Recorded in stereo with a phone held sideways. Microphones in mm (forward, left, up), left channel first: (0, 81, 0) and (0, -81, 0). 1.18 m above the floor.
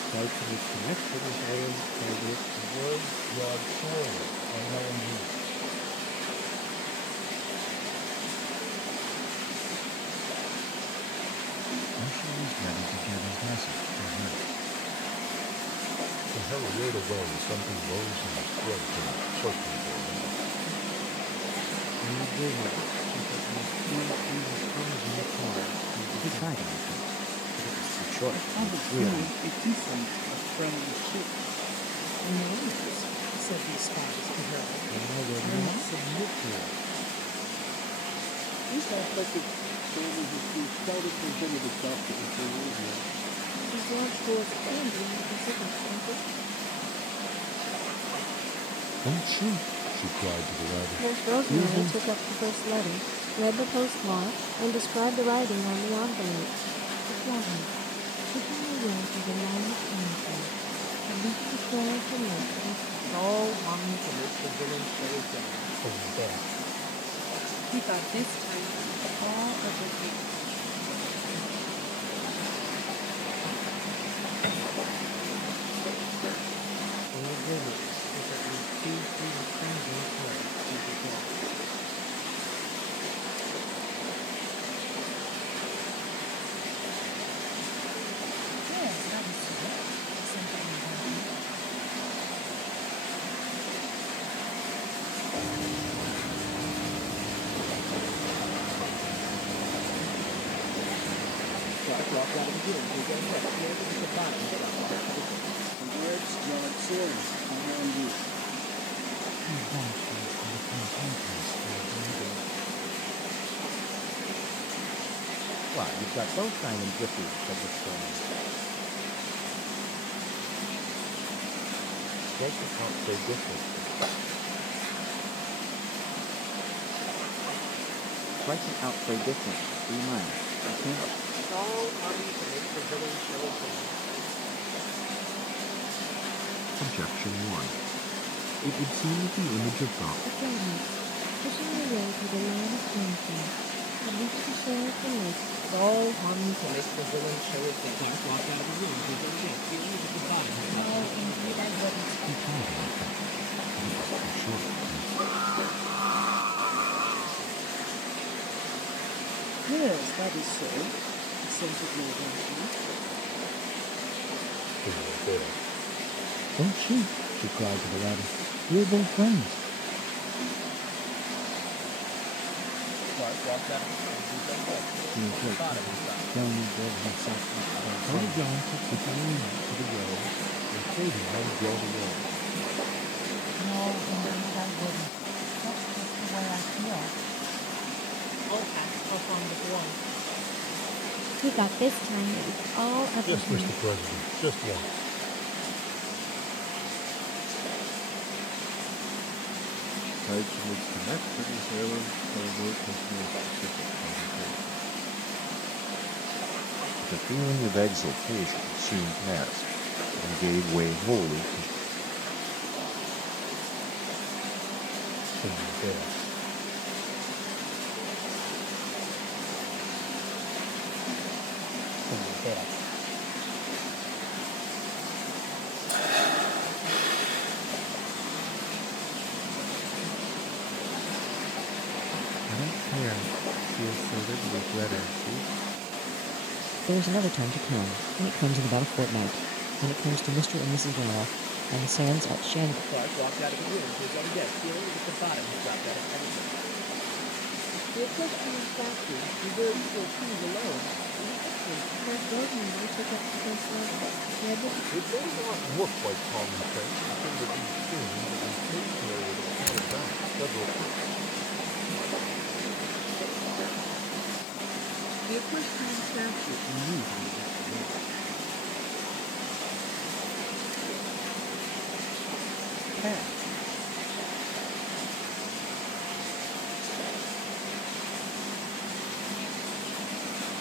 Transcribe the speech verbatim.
Right to this next little item titled Word Yard Soil by Melanie. Usher was ready to get his message to her. To her a word ago, something rose in his throat and choked him for a minute. When you did it, she thought you were two Jesus comes in the car. He tried to make it. It was too short. I was really a decent friend ship. And the others, said these spies to her. And now they're not submit to her. These are perfect families who started presented itself to the Jerusalem. These large doors and in the circumstances. Don't shoot, she cried to the writer. Nurse Rosemary took up the first letter, read the postmark, and described the writing on the envelope. It wasn't. Taking the word of the line of anything, at least the prayer for mercy. All longing for this, the villain stared down from the bed. He thought this time all of the people. And the village is at least two, three friends in the car to the bed. Yes, that was sweet. Something about it. Walk out of the room, we go ahead, here to the bottom, get up, walk out of the room. The words, Yard Soil, are on you. He wants you to become conscious for a breathing. Why, you've got both diamond drippers, said the storm. Make the talk so different. Write it out so different for three months, okay? All armies to make the village show of things. Objection one. It would seem that the image of God. Again, pushing away to the line of anything, at least to share the list. All armies to make the village show of things. Don't walk out of the room, we don't get feeling at the bottom. Oh, indeed, I wouldn't. He tried to make it. It was too short. Yes, that is so. Don't shoot, she cried to the latter. We're both friends. Clark walked out of the room. He was right. Johnny drove himself up. Tony John took the train to the road and Katie had to drove the road. No, indeed I wouldn't. That's just the way I feel. All hats up on the board. We got this time, it was all of Yes, Mister President, just once. Tried to make the next British Airways for a more customer specific conversation. The feeling of exultation soon passed and gave way wholly to death. Death. I don't care, she asserted with red ashes. There's another time to come, and it comes in about a fortnight, when it comes to Mister and Missus Randolph, and the sands at Shannon. Clark walked out of the room to his own desk, feeling at the bottom he dropped out of everything. The equestrian statue reserved for trees alone. Nurse Rosemary took up the first letter. Read it. It may not look like common sense until that these things that we occasionally would have counted back several times. The equestrian statue immediately disappeared. Past.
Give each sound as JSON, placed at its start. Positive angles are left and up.
{"t": 0.1, "sound": "a man speaking", "side_deg": 55}
{"t": 2.6, "sound": "a man speaking", "side_deg": 35}
{"t": 12.0, "sound": "a man speaking", "side_deg": 85}
{"t": 16.3, "sound": "a man speaking", "side_deg": -10}
{"t": 22.0, "sound": "a man speaking", "side_deg": 25}
{"t": 26.2, "sound": "a man speaking", "side_deg": 0}
{"t": 28.3, "sound": "a man speaking", "side_deg": -60}
{"t": 32.2, "sound": "a woman speaking", "side_deg": 60}
{"t": 34.9, "sound": "a man speaking", "side_deg": 40}
{"t": 38.7, "sound": "a man speaking", "side_deg": 45}
{"t": 43.6, "sound": "a woman speaking", "side_deg": 55}
{"t": 49.0, "sound": "a man speaking", "side_deg": -30}
{"t": 51.0, "sound": "a woman speaking", "side_deg": -30}
{"t": 57.1, "sound": "a woman speaking", "side_deg": 40}
{"t": 63.0, "sound": "a woman speaking", "side_deg": -30}
{"t": 65.8, "sound": "a man speaking", "side_deg": -70}
{"t": 67.7, "sound": "a woman speaking", "side_deg": -70}
{"t": 74.4, "sound": "a piano", "side_deg": -60}
{"t": 77.1, "sound": "a man speaking", "side_deg": 65}
{"t": 88.7, "sound": "a woman speaking", "side_deg": -85}
{"t": 95.4, "sound": "running footsteps", "side_deg": -5}
{"t": 101.9, "sound": "a man speaking", "side_deg": 70}
{"t": 105.8, "sound": "a man speaking", "side_deg": -85}
{"t": 109.5, "sound": "a woman speaking", "side_deg": -25}
{"t": 115.7, "sound": "a man speaking", "side_deg": 10}
{"t": 122.4, "sound": "a man speaking", "side_deg": -60}
{"t": 124.0, "sound": "a snare drum", "side_deg": -25}
{"t": 128.5, "sound": "a man speaking", "side_deg": -15}
{"t": 131.3, "sound": "a woman speaking", "side_deg": -5}
{"t": 136.8, "sound": "a man speaking", "side_deg": 10}
{"t": 140.2, "sound": "a woman speaking", "side_deg": -25}
{"t": 145.6, "sound": "a woman speaking", "side_deg": -60}
{"t": 148.0, "sound": "a man speaking", "side_deg": 55}
{"t": 150.7, "sound": "a woman speaking", "side_deg": 80}
{"t": 152.3, "sound": "a man speaking", "side_deg": -45}
{"t": 155.2, "sound": "a scream", "side_deg": -30}
{"t": 159.7, "sound": "a woman speaking", "side_deg": -55}
{"t": 164.8, "sound": "a man speaking", "side_deg": 80}
{"t": 166.6, "sound": "a man speaking", "side_deg": -30}
{"t": 173.2, "sound": "a man speaking", "side_deg": 30}
{"t": 175.2, "sound": "a man speaking", "side_deg": -65}
{"t": 178.1, "sound": "a man speaking", "side_deg": -35}
{"t": 183.6, "sound": "a woman speaking", "side_deg": 15}
{"t": 188.5, "sound": "a woman speaking", "side_deg": 55}
{"t": 191.4, "sound": "a woman speaking", "side_deg": -45}
{"t": 193.2, "sound": "a man speaking", "side_deg": 30}
{"t": 200.2, "sound": "a man speaking", "side_deg": 25}
{"t": 207.0, "sound": "a man speaking", "side_deg": -20}
{"t": 215.4, "sound": "a man speaking", "side_deg": -65}
{"t": 222.1, "sound": "a man speaking", "side_deg": -50}
{"t": 225.9, "sound": "breathing", "side_deg": -60}
{"t": 232.5, "sound": "a man speaking", "side_deg": 15}
{"t": 236.9, "sound": "a man speaking", "side_deg": -40}
{"t": 242.9, "sound": "a man speaking", "side_deg": 65}
{"t": 247.9, "sound": "a woman speaking", "side_deg": 30}
{"t": 252.0, "sound": "a woman speaking", "side_deg": 75}
{"t": 254.9, "sound": "a man speaking", "side_deg": 0}
{"t": 259.7, "sound": "a splash", "side_deg": 70}
{"t": 265.3, "sound": "a woman speaking", "side_deg": 70}
{"t": 266.7, "sound": "a man speaking", "side_deg": -30}
{"t": 273.0, "sound": "a man speaking", "side_deg": -10}